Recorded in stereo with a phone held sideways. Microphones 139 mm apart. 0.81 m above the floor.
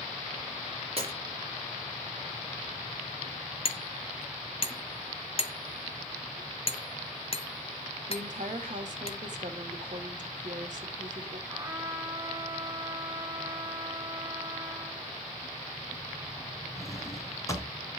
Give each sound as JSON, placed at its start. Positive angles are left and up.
{"t": 1.0, "sound": "breaking glass", "side_deg": -45, "distance_m": 5.0}
{"t": 3.6, "sound": "hammering", "side_deg": 40, "distance_m": 1.6}
{"t": 8.1, "sound": "a woman speaking", "side_deg": -60, "distance_m": 2.5}
{"t": 11.5, "sound": "a trumpet", "side_deg": -25, "distance_m": 3.0}
{"t": 16.8, "sound": "a drawer", "side_deg": 20, "distance_m": 2.0}